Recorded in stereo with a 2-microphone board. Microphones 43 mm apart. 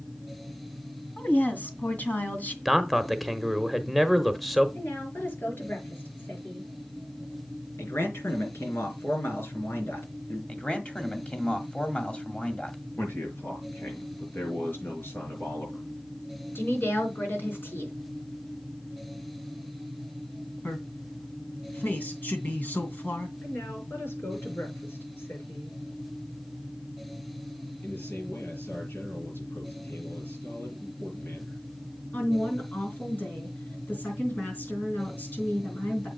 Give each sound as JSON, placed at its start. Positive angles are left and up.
{"t": 1.2, "sound": "a woman speaking", "side_deg": 45, "distance_m": 2.0}
{"t": 2.6, "sound": "a man speaking", "side_deg": 0, "distance_m": 1.1}
{"t": 4.8, "sound": "a woman speaking", "side_deg": 55, "distance_m": 5.0}
{"t": 7.8, "sound": "a man speaking", "side_deg": 80, "distance_m": 4.0}
{"t": 10.5, "sound": "a man speaking", "side_deg": 30, "distance_m": 1.9}
{"t": 13.0, "sound": "a man speaking", "side_deg": 65, "distance_m": 5.5}
{"t": 16.6, "sound": "a woman speaking", "side_deg": 65, "distance_m": 4.0}
{"t": 20.6, "sound": "a man speaking", "side_deg": 50, "distance_m": 3.0}
{"t": 23.4, "sound": "a woman speaking", "side_deg": 75, "distance_m": 5.5}
{"t": 27.8, "sound": "a man speaking", "side_deg": 55, "distance_m": 6.5}
{"t": 32.1, "sound": "a woman speaking", "side_deg": 45, "distance_m": 5.0}